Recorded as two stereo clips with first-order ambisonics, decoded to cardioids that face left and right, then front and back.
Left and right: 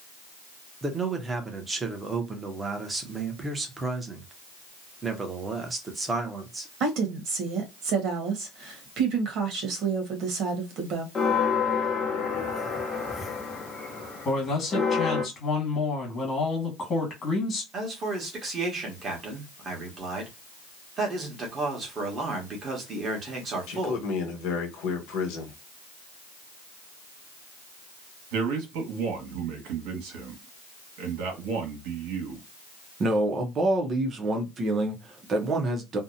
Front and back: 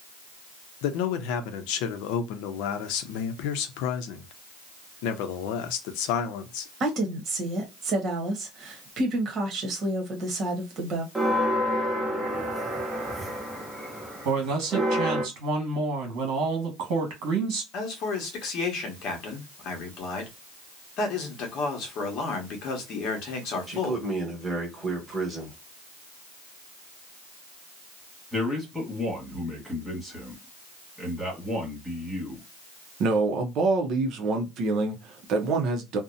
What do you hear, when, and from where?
0.8 s a man speaking: 15° right, 0.6 m
6.8 s a woman speaking: 125° right, 1.0 m
11.2 s a bell: 100° left, 0.5 m
14.2 s a man speaking: 160° left, 1.4 m
17.7 s a man speaking: 30° right, 1.0 m
23.7 s a man speaking: 105° left, 1.1 m
28.3 s a man speaking: 95° right, 1.4 m
33.0 s a man speaking: 150° right, 0.6 m